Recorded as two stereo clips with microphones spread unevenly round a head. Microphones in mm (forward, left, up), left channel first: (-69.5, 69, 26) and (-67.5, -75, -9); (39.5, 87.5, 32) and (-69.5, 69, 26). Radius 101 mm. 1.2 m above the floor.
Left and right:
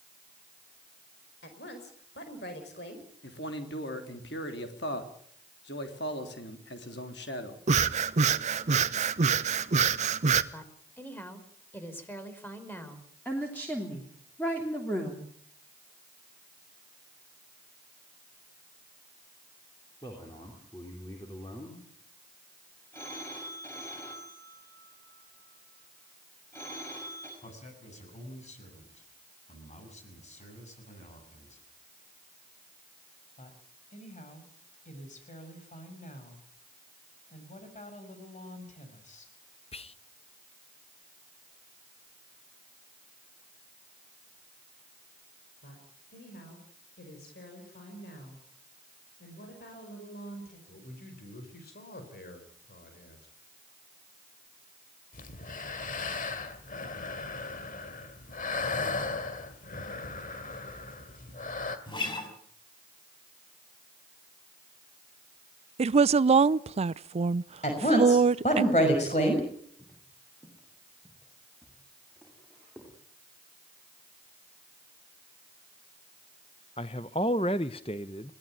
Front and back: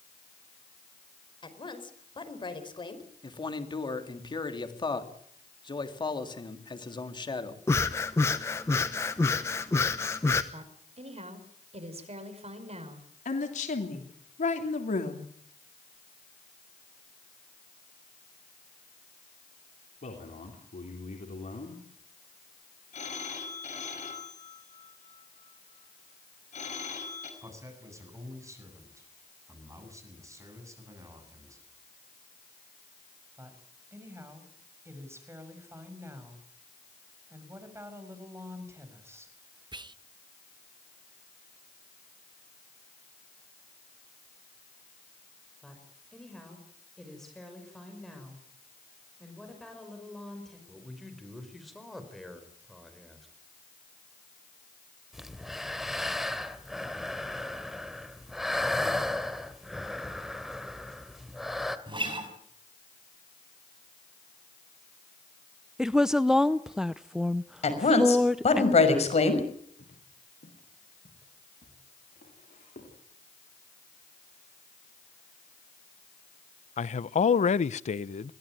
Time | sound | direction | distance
1.4 | a woman speaking | 55° left | 4.5 m
3.2 | a man speaking | 55° left | 3.5 m
7.7 | breathing | 60° right | 0.8 m
10.5 | a woman speaking | 165° left | 5 m
13.2 | a woman speaking | 5° left | 3 m
20.0 | a man speaking | 15° left | 3.5 m
22.9 | a phone ringing | 15° left | 4.5 m
27.4 | a man speaking | 130° left | 8.5 m
33.4 | a woman speaking | 125° left | 6.5 m
39.7 | whispering | 140° left | 1.1 m
45.6 | a woman speaking | 95° left | 6 m
50.7 | a man speaking | 100° left | 5 m
55.1 | breathing | 100° left | 2 m
61.9 | a guitar | 145° left | 5.5 m
65.8 | a woman speaking | 85° right | 0.5 m
67.6 | a woman speaking | 30° left | 5.5 m
69.8 | footsteps | 15° left | 5.5 m
76.8 | a man speaking | 25° left | 0.7 m